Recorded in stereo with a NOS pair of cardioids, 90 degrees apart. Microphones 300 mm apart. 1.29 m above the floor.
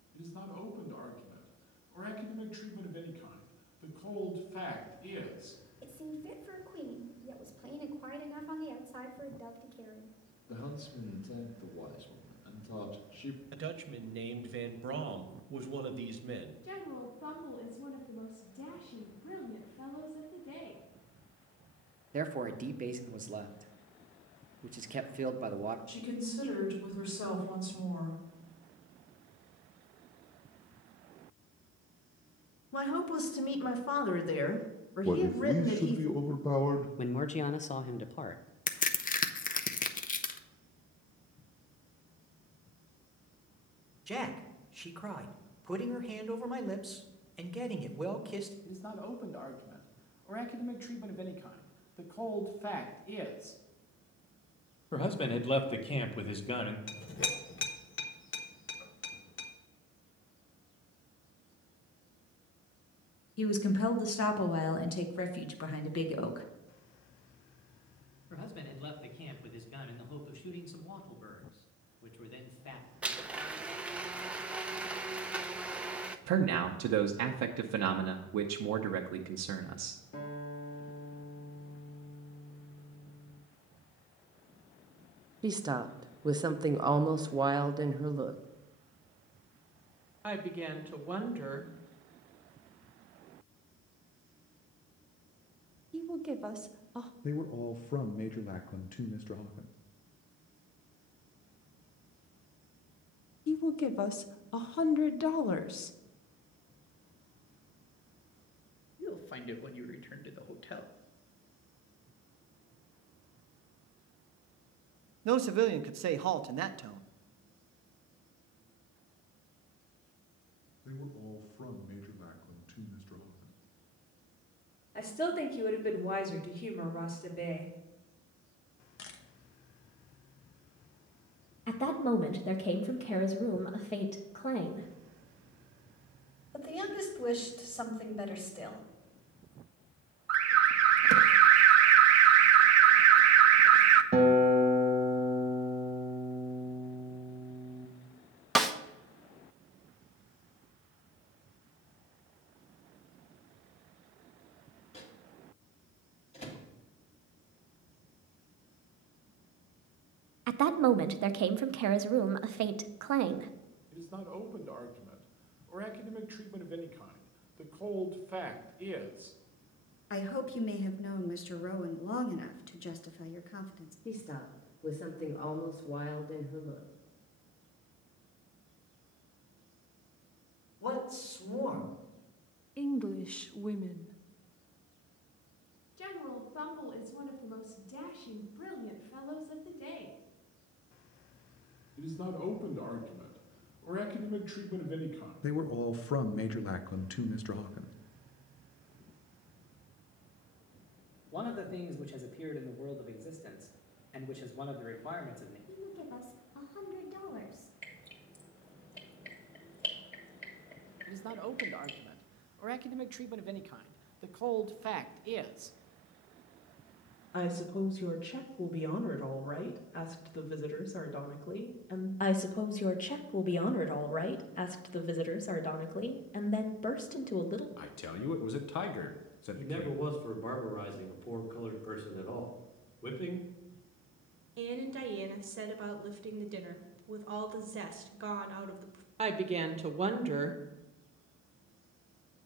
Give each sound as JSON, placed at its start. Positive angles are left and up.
{"t": 0.1, "sound": "a man speaking", "azimuth_deg": 65, "distance_m": 2.5}
{"t": 5.8, "sound": "a woman speaking", "azimuth_deg": 5, "distance_m": 1.6}
{"t": 10.5, "sound": "a man speaking", "azimuth_deg": 50, "distance_m": 1.8}
{"t": 13.5, "sound": "a man speaking", "azimuth_deg": -45, "distance_m": 1.0}
{"t": 16.6, "sound": "a woman speaking", "azimuth_deg": 50, "distance_m": 1.8}
{"t": 22.1, "sound": "a man speaking", "azimuth_deg": -30, "distance_m": 0.8}
{"t": 25.9, "sound": "a woman speaking", "azimuth_deg": 70, "distance_m": 2.5}
{"t": 32.7, "sound": "a woman speaking", "azimuth_deg": 45, "distance_m": 1.2}
{"t": 35.0, "sound": "a man speaking", "azimuth_deg": 10, "distance_m": 0.6}
{"t": 37.0, "sound": "a man speaking", "azimuth_deg": 25, "distance_m": 0.6}
{"t": 38.7, "sound": "a crack", "azimuth_deg": 25, "distance_m": 0.5}
{"t": 44.1, "sound": "a man speaking", "azimuth_deg": 0, "distance_m": 1.3}
{"t": 48.6, "sound": "a man speaking", "azimuth_deg": 5, "distance_m": 1.9}
{"t": 54.9, "sound": "a man speaking", "azimuth_deg": 20, "distance_m": 1.0}
{"t": 56.9, "sound": "a clink", "azimuth_deg": 40, "distance_m": 1.0}
{"t": 63.4, "sound": "a woman speaking", "azimuth_deg": 55, "distance_m": 1.1}
{"t": 68.3, "sound": "a man speaking", "azimuth_deg": 60, "distance_m": 1.6}
{"t": 73.0, "sound": "a blender", "azimuth_deg": -5, "distance_m": 0.6}
{"t": 76.3, "sound": "a man speaking", "azimuth_deg": -65, "distance_m": 0.7}
{"t": 80.1, "sound": "a guitar", "azimuth_deg": 55, "distance_m": 1.6}
{"t": 85.4, "sound": "a woman speaking", "azimuth_deg": -15, "distance_m": 0.7}
{"t": 90.2, "sound": "a woman speaking", "azimuth_deg": -5, "distance_m": 1.3}
{"t": 95.9, "sound": "a woman speaking", "azimuth_deg": -5, "distance_m": 0.9}
{"t": 97.2, "sound": "a man speaking", "azimuth_deg": 25, "distance_m": 0.5}
{"t": 103.5, "sound": "a woman speaking", "azimuth_deg": 65, "distance_m": 0.8}
{"t": 109.0, "sound": "a man speaking", "azimuth_deg": 40, "distance_m": 1.0}
{"t": 115.2, "sound": "a man speaking", "azimuth_deg": -65, "distance_m": 0.6}
{"t": 120.8, "sound": "a man speaking", "azimuth_deg": 50, "distance_m": 1.4}
{"t": 125.0, "sound": "a woman speaking", "azimuth_deg": 30, "distance_m": 2.0}
{"t": 129.0, "sound": "a camera shutter", "azimuth_deg": 70, "distance_m": 1.0}
{"t": 131.7, "sound": "a woman speaking", "azimuth_deg": 25, "distance_m": 0.9}
{"t": 136.5, "sound": "a woman speaking", "azimuth_deg": 15, "distance_m": 2.5}
{"t": 140.3, "sound": "an alarm", "azimuth_deg": -60, "distance_m": 0.6}
{"t": 144.1, "sound": "a guitar", "azimuth_deg": -20, "distance_m": 1.2}
{"t": 148.6, "sound": "a snare drum", "azimuth_deg": 0, "distance_m": 0.7}
{"t": 154.9, "sound": "a microwave", "azimuth_deg": 20, "distance_m": 1.6}
{"t": 160.5, "sound": "a woman speaking", "azimuth_deg": -65, "distance_m": 0.7}
{"t": 163.9, "sound": "a man speaking", "azimuth_deg": -5, "distance_m": 1.3}
{"t": 170.1, "sound": "a woman speaking", "azimuth_deg": 45, "distance_m": 0.9}
{"t": 174.1, "sound": "a woman speaking", "azimuth_deg": 25, "distance_m": 1.4}
{"t": 180.8, "sound": "a man speaking", "azimuth_deg": 65, "distance_m": 2.5}
{"t": 182.8, "sound": "a woman speaking", "azimuth_deg": 5, "distance_m": 0.7}
{"t": 186.0, "sound": "a woman speaking", "azimuth_deg": 50, "distance_m": 1.4}
{"t": 192.0, "sound": "a man speaking", "azimuth_deg": 40, "distance_m": 1.8}
{"t": 195.4, "sound": "a man speaking", "azimuth_deg": 50, "distance_m": 0.7}
{"t": 201.3, "sound": "a man speaking", "azimuth_deg": 40, "distance_m": 1.8}
{"t": 205.7, "sound": "a woman speaking", "azimuth_deg": 50, "distance_m": 1.4}
{"t": 207.8, "sound": "dripping", "azimuth_deg": 5, "distance_m": 1.7}
{"t": 211.1, "sound": "a man speaking", "azimuth_deg": -70, "distance_m": 0.6}
{"t": 217.3, "sound": "a woman speaking", "azimuth_deg": 35, "distance_m": 1.1}
{"t": 222.2, "sound": "a woman speaking", "azimuth_deg": 25, "distance_m": 1.0}
{"t": 227.8, "sound": "a man speaking", "azimuth_deg": 70, "distance_m": 0.7}
{"t": 229.6, "sound": "a man speaking", "azimuth_deg": 20, "distance_m": 1.7}
{"t": 234.6, "sound": "a woman speaking", "azimuth_deg": -45, "distance_m": 1.0}
{"t": 239.2, "sound": "a woman speaking", "azimuth_deg": -20, "distance_m": 1.0}